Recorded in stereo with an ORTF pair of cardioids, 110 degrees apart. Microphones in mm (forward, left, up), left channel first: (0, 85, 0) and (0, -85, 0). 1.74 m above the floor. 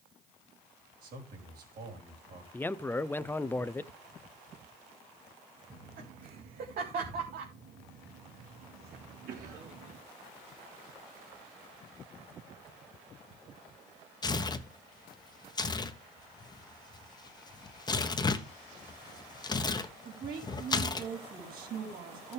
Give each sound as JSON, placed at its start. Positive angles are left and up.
{"t": 1.0, "sound": "a man speaking", "azimuth_deg": -60, "distance_m": 4.0}
{"t": 2.5, "sound": "a man speaking", "azimuth_deg": 10, "distance_m": 0.6}
{"t": 5.7, "sound": "laughter", "azimuth_deg": -60, "distance_m": 2.0}
{"t": 9.3, "sound": "a cough", "azimuth_deg": -70, "distance_m": 4.0}
{"t": 14.2, "sound": "tearing paper", "azimuth_deg": 25, "distance_m": 1.1}
{"t": 20.1, "sound": "a woman speaking", "azimuth_deg": -65, "distance_m": 4.0}